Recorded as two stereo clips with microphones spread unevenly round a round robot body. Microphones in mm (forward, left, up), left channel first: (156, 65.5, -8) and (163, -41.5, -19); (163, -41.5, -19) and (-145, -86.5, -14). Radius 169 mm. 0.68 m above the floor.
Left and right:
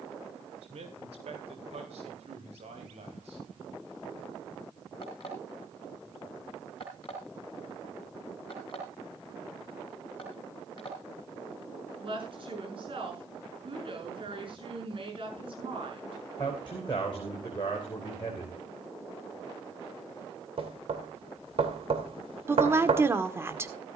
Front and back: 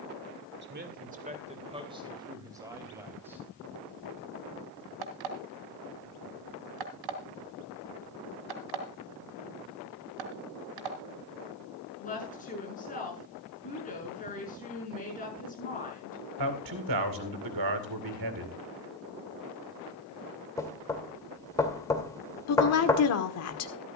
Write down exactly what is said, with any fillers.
Smith inspected Pugsy through his eyeglass. Left to himself, Udo very soon made up his mind. About two thousand of the guards were beheaded. Well, the lad did all that,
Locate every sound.
0.6 s a man speaking: 120° right, 2 m; by 3.4 s 90° right, 4.5 m
5.0 s an alarm clock: 170° left, 2.5 m
12.0 s a woman speaking: 55° right, 7 m
16.4 s a man speaking: 165° left, 2.5 m
20.6 s knocking: 70° right, 2.5 m
22.5 s a woman speaking: 25° right, 1.9 m